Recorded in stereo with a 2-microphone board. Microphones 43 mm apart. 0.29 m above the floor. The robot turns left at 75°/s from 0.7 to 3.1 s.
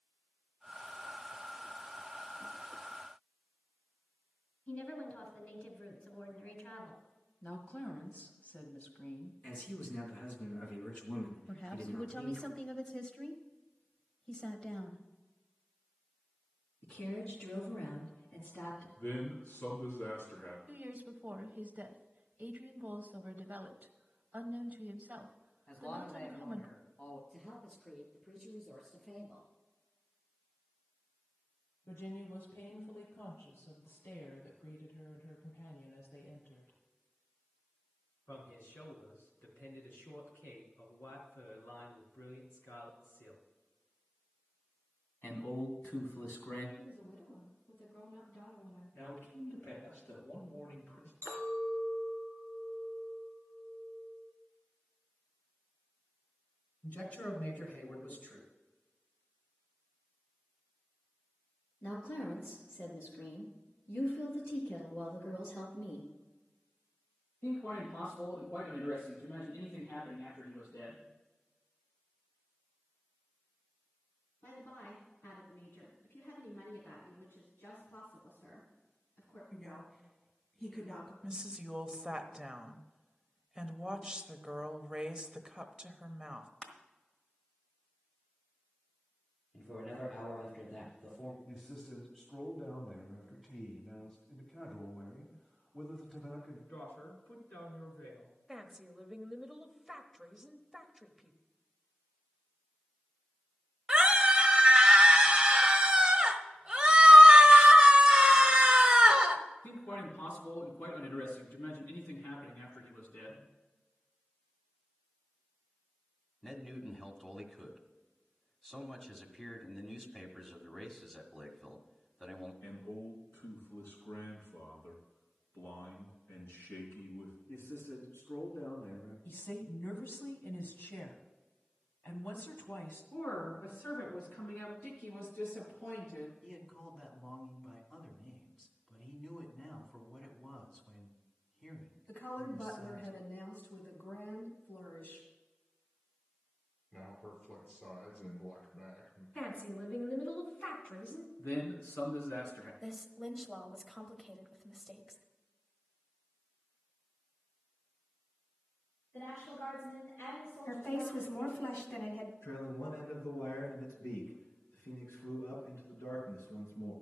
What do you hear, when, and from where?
4.7 s a woman speaking: 40° left (ahead or behind), 3.5 m
7.4 s a woman speaking: 40° left (ahead or behind), 1.6 m
9.4 s a man speaking: 45° left (ahead or behind), 3.5 m
11.5 s a woman speaking: 25° left (ahead or behind), 1.4 m
16.8 s a woman speaking: 55° left (ahead or behind), 3 m
19.0 s a man speaking: 50° left (ahead or behind), 3.5 m
20.7 s a woman speaking: 40° right (ahead or behind), 1.3 m
25.7 s a man speaking: 35° left (ahead or behind), 2 m
27.3 s a woman speaking: 15° left (ahead or behind), 5.5 m
31.9 s a woman speaking: 75° left (ahead or behind), 3.5 m
38.3 s a man speaking: 70° left (ahead or behind), 3.5 m
45.2 s a man speaking: 60° left (ahead or behind), 3 m
46.8 s a woman speaking: 70° left (ahead or behind), 6 m
48.9 s a man speaking: 60° left (ahead or behind), 6 m
51.2 s a clink: 75° left (ahead or behind), 2 m
56.8 s a man speaking: 45° left (ahead or behind), 4 m
61.8 s a woman speaking: 70° left (ahead or behind), 5 m
67.4 s a man speaking: 55° left (ahead or behind), 6.5 m
74.4 s a woman speaking: 65° left (ahead or behind), 3 m
79.5 s a woman speaking: 20° left (ahead or behind), 4.5 m
81.2 s a woman speaking: 20° right (ahead or behind), 0.9 m
86.6 s crushing: 10° left (ahead or behind), 1.3 m
89.5 s a man speaking: 40° left (ahead or behind), 5.5 m
91.5 s a man speaking: 15° left (ahead or behind), 1.8 m
96.7 s a woman speaking: 50° left (ahead or behind), 3.5 m
98.5 s a woman speaking: 10° right (ahead or behind), 1.0 m
103.9 s a scream: 20° right (ahead or behind), 1.4 m
109.6 s a man speaking: 60° left (ahead or behind), 3.5 m
116.4 s a man speaking: 10° left (ahead or behind), 1.7 m
122.6 s a man speaking: 65° left (ahead or behind), 4 m
127.5 s a man speaking: 70° left (ahead or behind), 4.5 m
129.2 s a woman speaking: 55° left (ahead or behind), 2 m
133.1 s a woman speaking: 65° left (ahead or behind), 4 m
134.8 s a woman speaking: 50° left (ahead or behind), 5 m
136.4 s a man speaking: 25° left (ahead or behind), 2.5 m
142.1 s a woman speaking: 45° left (ahead or behind), 2.5 m
146.9 s a man speaking: 35° left (ahead or behind), 6 m
149.3 s a woman speaking: 40° left (ahead or behind), 3 m
151.4 s a man speaking: 65° left (ahead or behind), 3.5 m
152.8 s a woman speaking: 5° right (ahead or behind), 1.3 m
159.1 s a woman speaking: 70° left (ahead or behind), 4.5 m
160.7 s a woman speaking: 50° left (ahead or behind), 2 m
162.4 s a man speaking: 70° left (ahead or behind), 4.5 m